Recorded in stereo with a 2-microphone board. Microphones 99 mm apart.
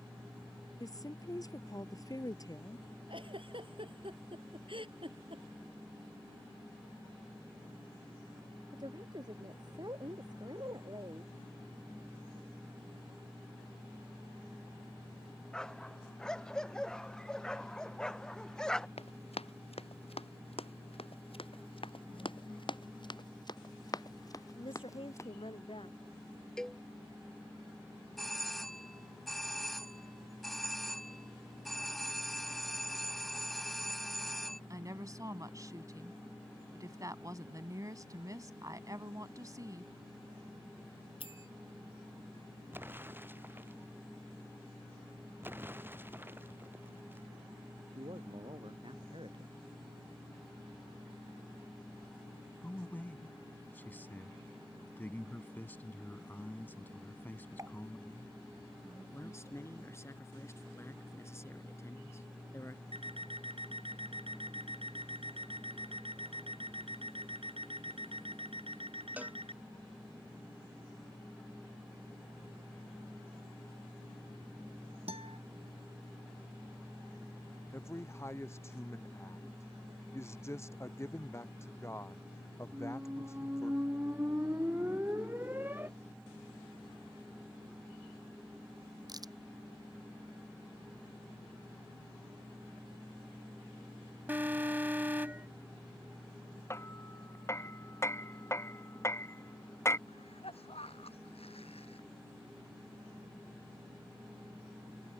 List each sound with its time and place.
0.8 s a woman speaking: 35° left (ahead or behind)
3.1 s a giggle: 60° right (ahead or behind)
8.7 s a woman speaking: 45° right (ahead or behind)
15.5 s a dog barking: 5° left (ahead or behind)
19.0 s running footsteps: 90° left; by 25.3 s 30° left (ahead or behind)
24.6 s a woman speaking: 65° left (ahead or behind)
26.6 s a cowbell: 5° left (ahead or behind)
28.2 s a doorbell: centre (ahead or behind)
34.7 s a woman speaking: 35° right (ahead or behind)
41.2 s a bell: 65° left (ahead or behind)
42.7 s an explosion: 20° right (ahead or behind)
48.0 s a man speaking: 60° right (ahead or behind)
52.6 s a man speaking: 20° left (ahead or behind)
57.6 s a pop: 35° right (ahead or behind)
59.1 s a man speaking: 25° left (ahead or behind)
62.9 s an alarm clock: 85° right
69.2 s a cowbell: 20° right (ahead or behind)
75.1 s a guitar: 90° right
77.7 s a man speaking: 25° left (ahead or behind)
82.7 s a squeak: 20° right (ahead or behind)
89.1 s a crack: 40° right (ahead or behind)
94.3 s an alarm: 20° right (ahead or behind)
96.7 s hammering: 25° left (ahead or behind)
100.1 s a cough: 80° left